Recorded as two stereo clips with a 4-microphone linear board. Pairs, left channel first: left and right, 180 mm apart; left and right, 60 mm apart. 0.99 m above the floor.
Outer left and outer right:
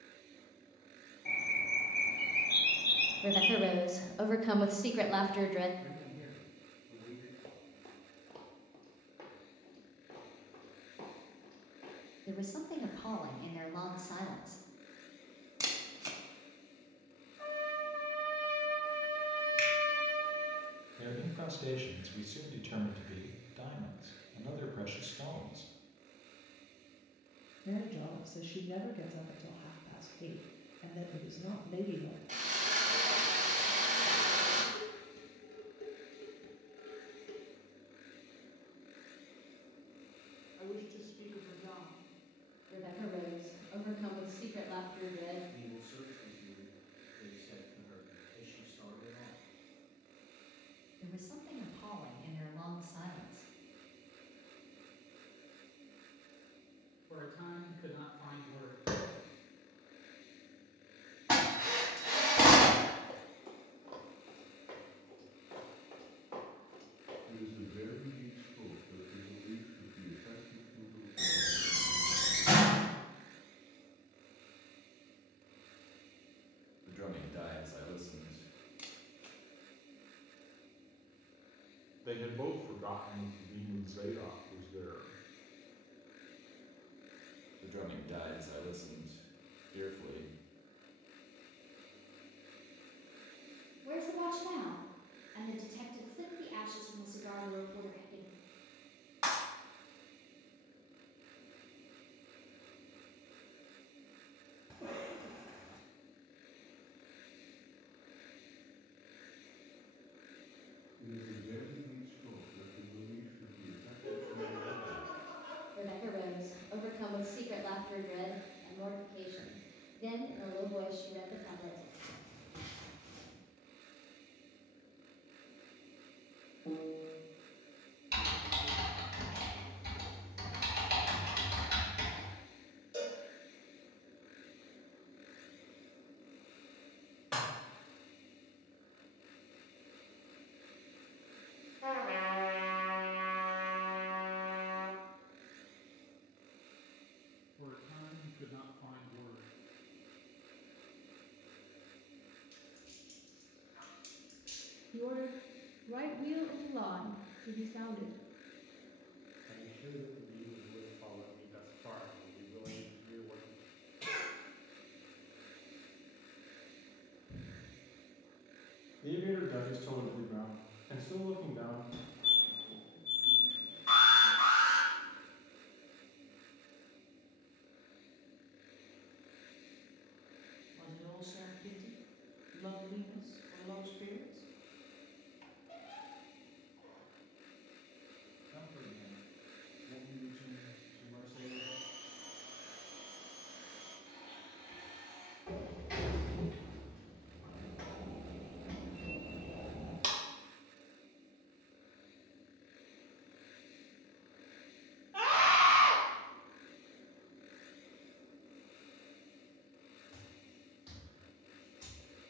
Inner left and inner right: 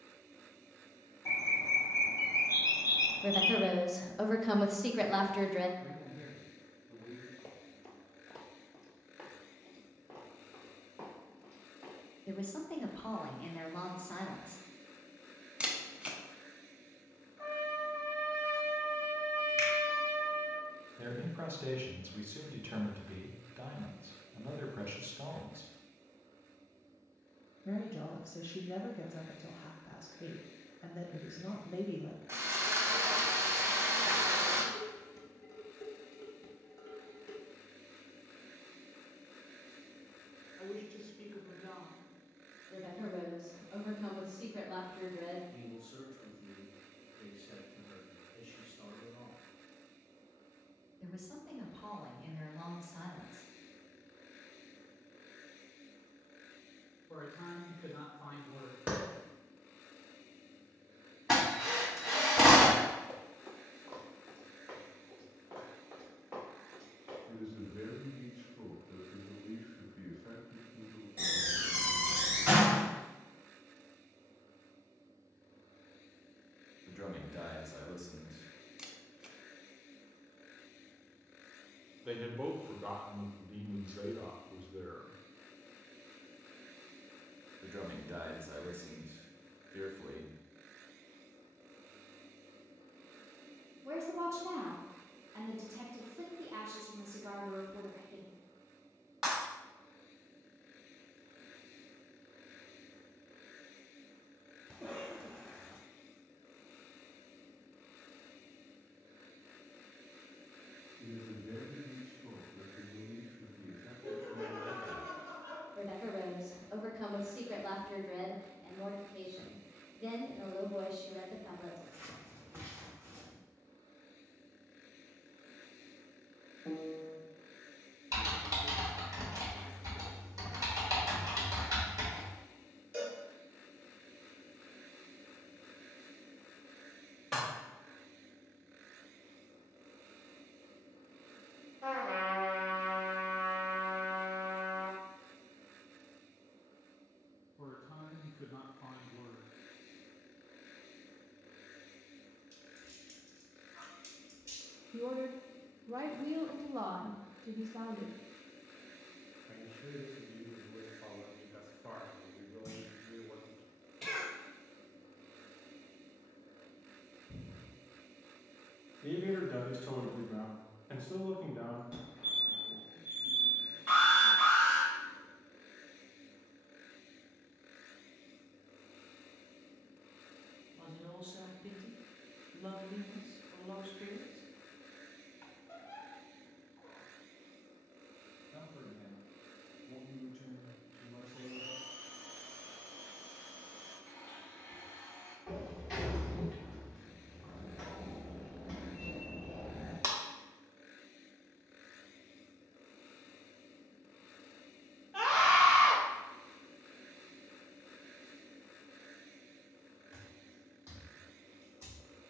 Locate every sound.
1.2 s a bird: 65° left (ahead or behind), 0.6 m
3.2 s a woman speaking: centre (ahead or behind), 0.6 m
5.8 s a man speaking: 15° right (ahead or behind), 1.9 m
7.4 s running footsteps: 30° left (ahead or behind), 1.2 m; by 12.0 s 50° right (ahead or behind), 2.5 m
12.3 s a woman speaking: 25° left (ahead or behind), 0.8 m
15.6 s a camera shutter: 20° right (ahead or behind), 0.6 m
17.4 s a trumpet: 65° right (ahead or behind), 2 m
19.6 s a finger snap: 55° left (ahead or behind), 0.9 m
21.0 s a man speaking: 40° right (ahead or behind), 0.8 m
27.6 s a woman speaking: 45° left (ahead or behind), 0.9 m
32.3 s sawing: 45° right (ahead or behind), 0.6 m
34.7 s dishes clattering: 65° left (ahead or behind), 0.9 m
40.6 s a woman speaking: 15° left (ahead or behind), 0.6 m
42.7 s a woman speaking: 25° right (ahead or behind), 1.9 m
45.5 s a man speaking: 15° left (ahead or behind), 1.2 m
51.0 s a woman speaking: 5° right (ahead or behind), 1.7 m
57.1 s a man speaking: 25° left (ahead or behind), 1.4 m
58.9 s a clap: 25° right (ahead or behind), 1.2 m
61.3 s a drill: 10° right (ahead or behind), 2 m
63.0 s running footsteps: 25° right (ahead or behind), 1.2 m; by 67.2 s 30° right (ahead or behind), 3.5 m
67.3 s a man speaking: 5° right (ahead or behind), 1.7 m
71.2 s a door slam: 25° right (ahead or behind), 1.4 m
76.9 s a man speaking: 5° right (ahead or behind), 1.3 m
78.8 s a camera shutter: 10° right (ahead or behind), 0.5 m
82.0 s a man speaking: 20° right (ahead or behind), 0.7 m
87.6 s a man speaking: 35° right (ahead or behind), 0.7 m
93.8 s a woman speaking: 50° right (ahead or behind), 0.7 m
99.2 s breaking glass: 15° right (ahead or behind), 2 m
104.7 s a cough: 10° right (ahead or behind), 0.8 m
111.0 s a man speaking: 65° right (ahead or behind), 1.8 m
114.0 s laughter: 55° right (ahead or behind), 2 m
115.8 s a woman speaking: 15° right (ahead or behind), 2 m
121.8 s scissors: 40° right (ahead or behind), 1.4 m
126.7 s a piano: 35° left (ahead or behind), 0.5 m
128.1 s typing on a keyboard: 65° right (ahead or behind), 1.2 m
132.9 s a cowbell: 25° right (ahead or behind), 1.7 m
137.3 s dishes clattering: 5° left (ahead or behind), 1.0 m
141.8 s a trumpet: 40° right (ahead or behind), 2.5 m
147.6 s a man speaking: 70° left (ahead or behind), 0.7 m
152.5 s a rattle: 55° right (ahead or behind), 1.7 m
154.9 s a woman speaking: 65° right (ahead or behind), 0.6 m
159.5 s a man speaking: 10° right (ahead or behind), 0.7 m
162.7 s a clunk: 55° left (ahead or behind), 1.4 m
164.0 s a cough: 5° left (ahead or behind), 1.6 m
167.3 s a cupboard door: 20° left (ahead or behind), 1.3 m
169.0 s a man speaking: 20° left (ahead or behind), 1.1 m
171.9 s a fire alarm: 15° right (ahead or behind), 1.4 m
173.9 s an alarm: 20° left (ahead or behind), 1.5 m
180.8 s a woman speaking: 20° right (ahead or behind), 1.1 m
185.4 s a squeak: 40° left (ahead or behind), 0.6 m
188.5 s a man speaking: 5° left (ahead or behind), 0.9 m
191.3 s a blender: 60° right (ahead or behind), 2 m
194.1 s a blender: 25° left (ahead or behind), 1.3 m
195.5 s a sliding door: 5° right (ahead or behind), 1.5 m
200.0 s a clap: 45° right (ahead or behind), 0.7 m
205.1 s a scream: 10° right (ahead or behind), 1.3 m
210.1 s footsteps: 25° right (ahead or behind), 2 m; by 212.0 s 45° right (ahead or behind), 2.5 m